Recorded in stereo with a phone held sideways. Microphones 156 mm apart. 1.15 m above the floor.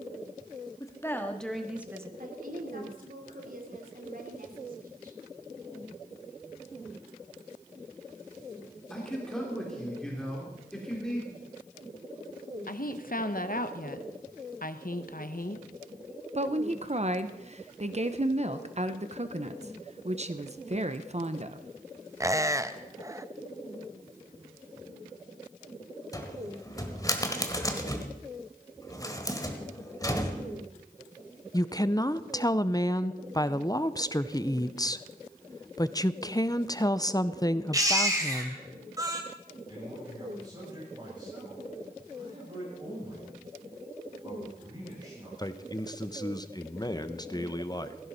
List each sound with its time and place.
0.8 s a woman speaking: 20° left (ahead or behind), 1.8 m; by 2.1 s 20° right (ahead or behind), 1.4 m
2.2 s a woman speaking: 65° right (ahead or behind), 2.5 m
8.9 s a man speaking: 5° left (ahead or behind), 3 m
12.7 s a woman speaking: 65° left (ahead or behind), 1.0 m
16.4 s a woman speaking: 45° right (ahead or behind), 0.9 m
22.2 s a squeak: 20° right (ahead or behind), 0.5 m
26.1 s a cupboard door: 25° left (ahead or behind), 1.6 m
31.5 s a woman speaking: 25° left (ahead or behind), 0.6 m
37.7 s a baby crying: 20° right (ahead or behind), 2.5 m
39.7 s a man speaking: 30° right (ahead or behind), 8.5 m
45.4 s a man speaking: 25° left (ahead or behind), 0.7 m